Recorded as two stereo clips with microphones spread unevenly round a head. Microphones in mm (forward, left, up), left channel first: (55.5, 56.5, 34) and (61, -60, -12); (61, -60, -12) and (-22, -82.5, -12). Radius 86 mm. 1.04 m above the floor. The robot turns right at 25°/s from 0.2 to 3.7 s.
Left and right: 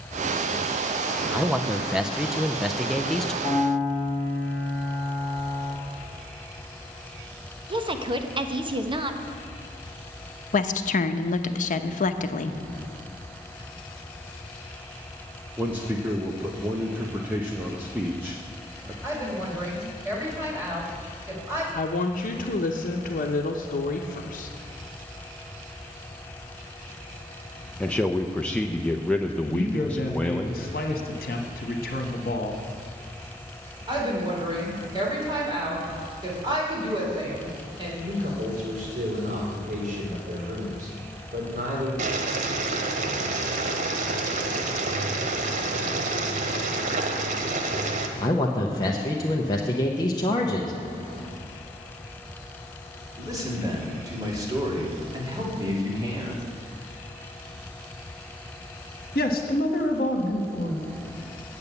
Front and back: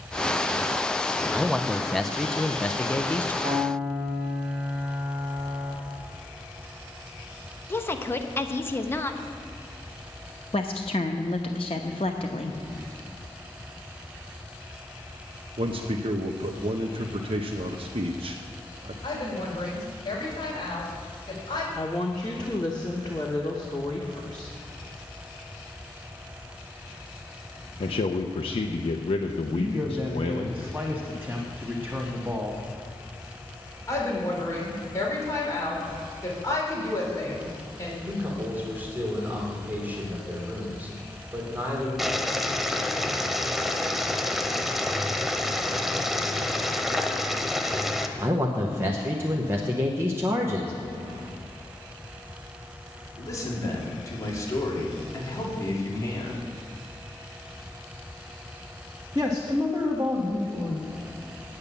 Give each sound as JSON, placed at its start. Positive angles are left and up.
{"t": 1.3, "sound": "a man speaking", "azimuth_deg": -85, "distance_m": 0.5}
{"t": 3.4, "sound": "a piano", "azimuth_deg": -85, "distance_m": 3.0}
{"t": 7.7, "sound": "a woman speaking", "azimuth_deg": -50, "distance_m": 1.0}
{"t": 10.5, "sound": "a woman speaking", "azimuth_deg": 75, "distance_m": 0.7}
{"t": 15.6, "sound": "a man speaking", "azimuth_deg": -160, "distance_m": 0.7}
{"t": 19.0, "sound": "a woman speaking", "azimuth_deg": -15, "distance_m": 4.0}
{"t": 21.8, "sound": "a woman speaking", "azimuth_deg": 80, "distance_m": 0.9}
{"t": 27.8, "sound": "a man speaking", "azimuth_deg": 5, "distance_m": 0.6}
{"t": 29.5, "sound": "a man speaking", "azimuth_deg": 115, "distance_m": 1.2}
{"t": 33.9, "sound": "a woman speaking", "azimuth_deg": -40, "distance_m": 4.5}
{"t": 38.1, "sound": "a man speaking", "azimuth_deg": -95, "distance_m": 3.5}
{"t": 42.0, "sound": "boiling", "azimuth_deg": -80, "distance_m": 1.0}
{"t": 48.2, "sound": "a man speaking", "azimuth_deg": 165, "distance_m": 0.8}
{"t": 53.2, "sound": "a man speaking", "azimuth_deg": -35, "distance_m": 3.0}
{"t": 59.1, "sound": "a man speaking", "azimuth_deg": 120, "distance_m": 1.3}